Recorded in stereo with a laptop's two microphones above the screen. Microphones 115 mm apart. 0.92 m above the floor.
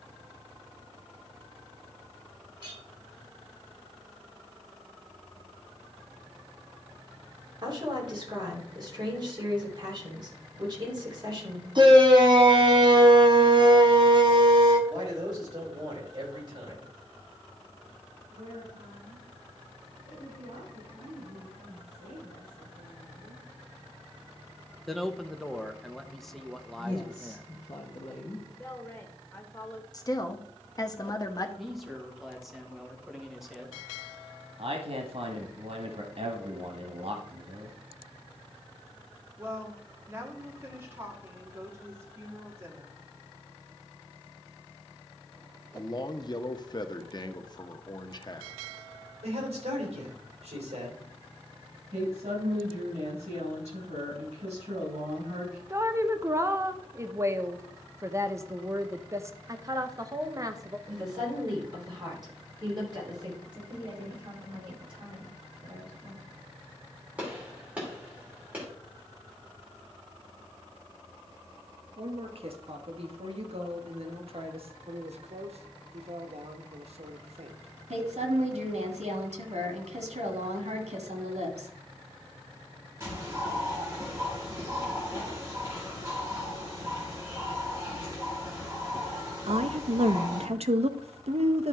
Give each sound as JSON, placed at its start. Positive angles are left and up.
{"t": 2.6, "sound": "a clink", "side_deg": -40, "distance_m": 3.5}
{"t": 7.6, "sound": "a woman speaking", "side_deg": -35, "distance_m": 2.5}
{"t": 11.8, "sound": "a shout", "side_deg": -45, "distance_m": 1.7}
{"t": 14.9, "sound": "a man speaking", "side_deg": -45, "distance_m": 4.5}
{"t": 18.3, "sound": "a woman speaking", "side_deg": -80, "distance_m": 3.5}
{"t": 24.9, "sound": "a man speaking", "side_deg": 0, "distance_m": 0.6}
{"t": 26.8, "sound": "a woman speaking", "side_deg": 40, "distance_m": 1.0}
{"t": 28.5, "sound": "a woman speaking", "side_deg": 20, "distance_m": 1.1}
{"t": 29.9, "sound": "a woman speaking", "side_deg": 35, "distance_m": 0.8}
{"t": 31.6, "sound": "a man speaking", "side_deg": -5, "distance_m": 1.2}
{"t": 34.6, "sound": "a man speaking", "side_deg": -60, "distance_m": 1.2}
{"t": 39.4, "sound": "a woman speaking", "side_deg": -20, "distance_m": 1.6}
{"t": 45.7, "sound": "a man speaking", "side_deg": 40, "distance_m": 0.8}
{"t": 49.2, "sound": "a man speaking", "side_deg": -65, "distance_m": 3.0}
{"t": 51.9, "sound": "a woman speaking", "side_deg": -70, "distance_m": 5.5}
{"t": 55.7, "sound": "a woman speaking", "side_deg": -25, "distance_m": 0.7}
{"t": 59.5, "sound": "a woman speaking", "side_deg": -30, "distance_m": 0.7}
{"t": 60.9, "sound": "a woman speaking", "side_deg": -35, "distance_m": 2.5}
{"t": 63.5, "sound": "a woman speaking", "side_deg": -45, "distance_m": 3.0}
{"t": 67.2, "sound": "a gunshot", "side_deg": -15, "distance_m": 2.5}
{"t": 72.0, "sound": "a woman speaking", "side_deg": -60, "distance_m": 1.1}
{"t": 74.9, "sound": "a man speaking", "side_deg": -65, "distance_m": 1.0}
{"t": 77.9, "sound": "a woman speaking", "side_deg": -80, "distance_m": 1.8}
{"t": 83.0, "sound": "a bird", "side_deg": -25, "distance_m": 2.5}
{"t": 89.5, "sound": "a woman speaking", "side_deg": -65, "distance_m": 0.5}